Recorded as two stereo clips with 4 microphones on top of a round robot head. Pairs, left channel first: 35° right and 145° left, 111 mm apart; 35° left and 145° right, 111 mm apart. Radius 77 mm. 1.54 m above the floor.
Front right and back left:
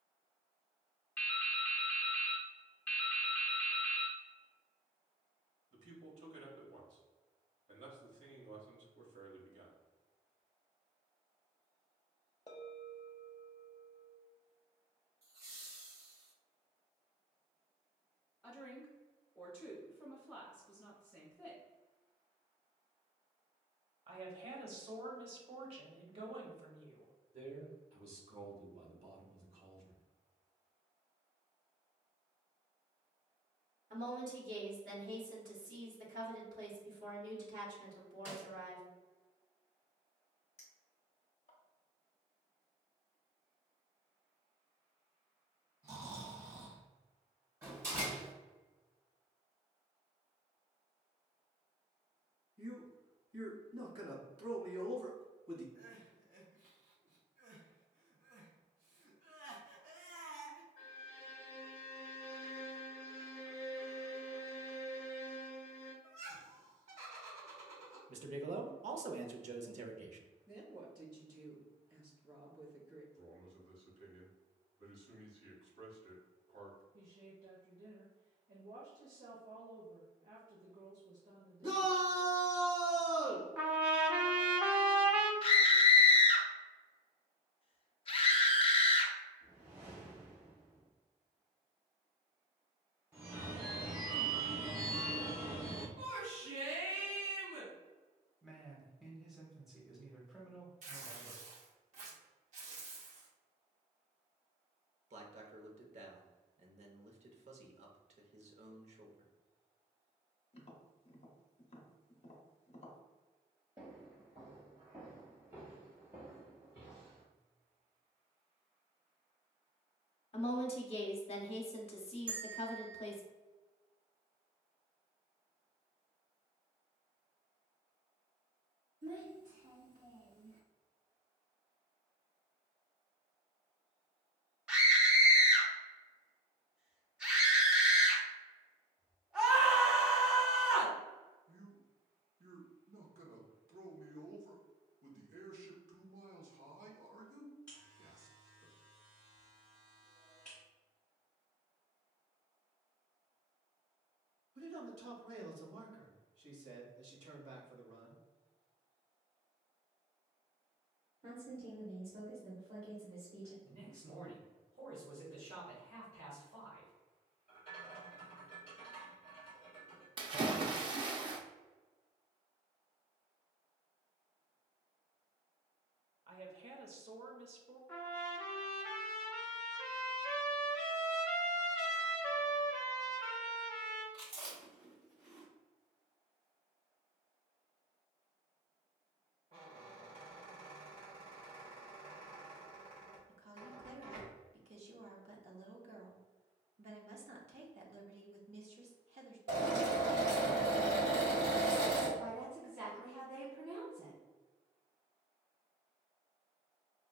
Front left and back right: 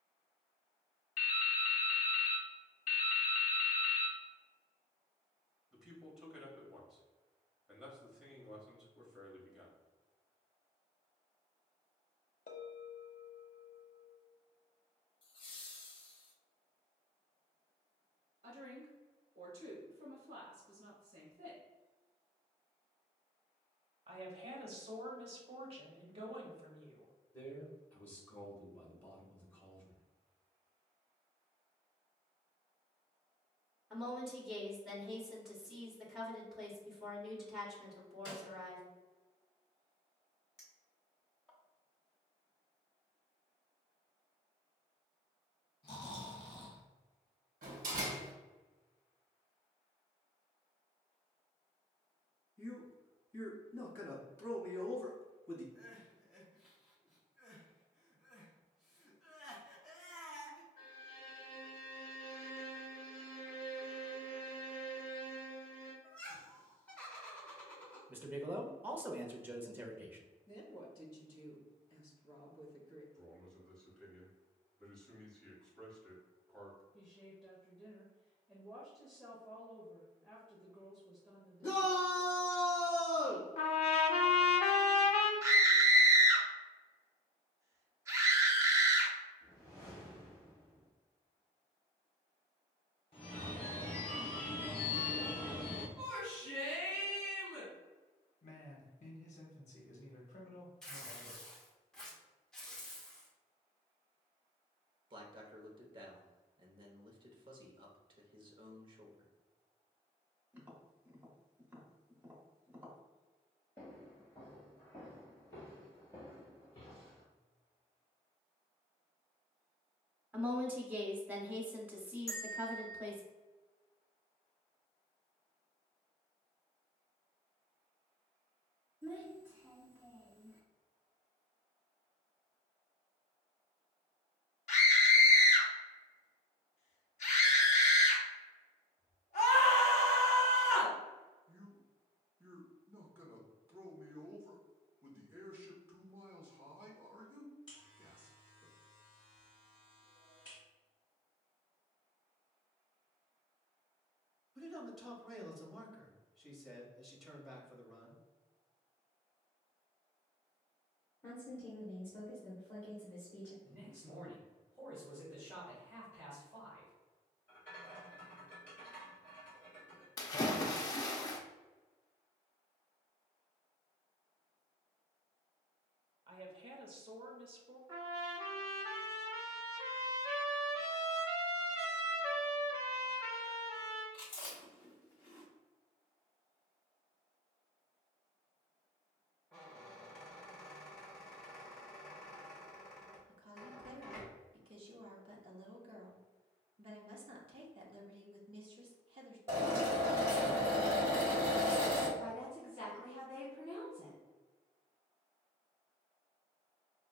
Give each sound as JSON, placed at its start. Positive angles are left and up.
{"t": 1.2, "sound": "dripping", "azimuth_deg": 45, "distance_m": 0.7}
{"t": 5.7, "sound": "a man speaking", "azimuth_deg": 130, "distance_m": 1.4}
{"t": 12.5, "sound": "a bell", "azimuth_deg": 25, "distance_m": 0.6}
{"t": 15.2, "sound": "laughter", "azimuth_deg": 80, "distance_m": 0.7}
{"t": 18.4, "sound": "a woman speaking", "azimuth_deg": -125, "distance_m": 0.9}
{"t": 24.1, "sound": "a woman speaking", "azimuth_deg": 180, "distance_m": 1.2}
{"t": 27.3, "sound": "a man speaking", "azimuth_deg": 110, "distance_m": 1.3}
{"t": 33.9, "sound": "a woman speaking", "azimuth_deg": 130, "distance_m": 1.6}
{"t": 38.2, "sound": "a snare drum", "azimuth_deg": 75, "distance_m": 1.5}
{"t": 40.6, "sound": "a clink", "azimuth_deg": -50, "distance_m": 0.8}
{"t": 45.8, "sound": "snoring", "azimuth_deg": 80, "distance_m": 1.6}
{"t": 47.6, "sound": "a door slam", "azimuth_deg": -150, "distance_m": 1.3}
{"t": 52.6, "sound": "a man speaking", "azimuth_deg": 100, "distance_m": 1.8}
{"t": 55.8, "sound": "crying", "azimuth_deg": 130, "distance_m": 0.7}
{"t": 60.8, "sound": "a violin", "azimuth_deg": -100, "distance_m": 1.0}
{"t": 66.0, "sound": "laughter", "azimuth_deg": 115, "distance_m": 1.1}
{"t": 68.1, "sound": "a man speaking", "azimuth_deg": 140, "distance_m": 0.7}
{"t": 70.5, "sound": "a woman speaking", "azimuth_deg": 90, "distance_m": 1.5}
{"t": 73.1, "sound": "a man speaking", "azimuth_deg": 120, "distance_m": 1.7}
{"t": 76.9, "sound": "a woman speaking", "azimuth_deg": 125, "distance_m": 0.9}
{"t": 81.6, "sound": "a shout", "azimuth_deg": 100, "distance_m": 1.5}
{"t": 83.6, "sound": "a trumpet", "azimuth_deg": 65, "distance_m": 0.5}
{"t": 85.4, "sound": "a scream", "azimuth_deg": -75, "distance_m": 0.6}
{"t": 89.4, "sound": "a whoosh", "azimuth_deg": 95, "distance_m": 2.0}
{"t": 93.1, "sound": "a phone ringing", "azimuth_deg": 75, "distance_m": 0.7}
{"t": 96.0, "sound": "a shout", "azimuth_deg": 130, "distance_m": 1.8}
{"t": 98.4, "sound": "a man speaking", "azimuth_deg": 55, "distance_m": 0.8}
{"t": 100.8, "sound": "tearing paper", "azimuth_deg": 120, "distance_m": 0.9}
{"t": 105.1, "sound": "a man speaking", "azimuth_deg": 170, "distance_m": 0.8}
{"t": 110.5, "sound": "tapping", "azimuth_deg": -70, "distance_m": 0.6}
{"t": 113.8, "sound": "footsteps", "azimuth_deg": 95, "distance_m": 1.8}
{"t": 120.3, "sound": "a woman speaking", "azimuth_deg": -70, "distance_m": 0.7}
{"t": 122.3, "sound": "a bell", "azimuth_deg": 95, "distance_m": 1.9}
{"t": 129.0, "sound": "a child speaking", "azimuth_deg": 145, "distance_m": 1.2}
{"t": 134.7, "sound": "a scream", "azimuth_deg": 60, "distance_m": 1.0}
{"t": 141.5, "sound": "a man speaking", "azimuth_deg": 145, "distance_m": 1.0}
{"t": 147.7, "sound": "a buzzer", "azimuth_deg": 35, "distance_m": 1.1}
{"t": 154.6, "sound": "a man speaking", "azimuth_deg": 125, "distance_m": 1.4}
{"t": 161.2, "sound": "a woman speaking", "azimuth_deg": 100, "distance_m": 1.0}
{"t": 163.6, "sound": "a man speaking", "azimuth_deg": 135, "distance_m": 2.0}
{"t": 167.5, "sound": "a rattle", "azimuth_deg": 105, "distance_m": 1.5}
{"t": 170.2, "sound": "a splash", "azimuth_deg": 95, "distance_m": 0.5}
{"t": 176.3, "sound": "a woman speaking", "azimuth_deg": 175, "distance_m": 0.9}
{"t": 177.9, "sound": "a trumpet", "azimuth_deg": -110, "distance_m": 0.6}
{"t": 184.1, "sound": "chewing", "azimuth_deg": 80, "distance_m": 1.3}
{"t": 189.5, "sound": "a squeak", "azimuth_deg": 120, "distance_m": 0.9}
{"t": 193.3, "sound": "a woman speaking", "azimuth_deg": 170, "distance_m": 0.8}
{"t": 199.5, "sound": "a drill", "azimuth_deg": 150, "distance_m": 1.5}
{"t": 202.2, "sound": "a woman speaking", "azimuth_deg": 75, "distance_m": 1.2}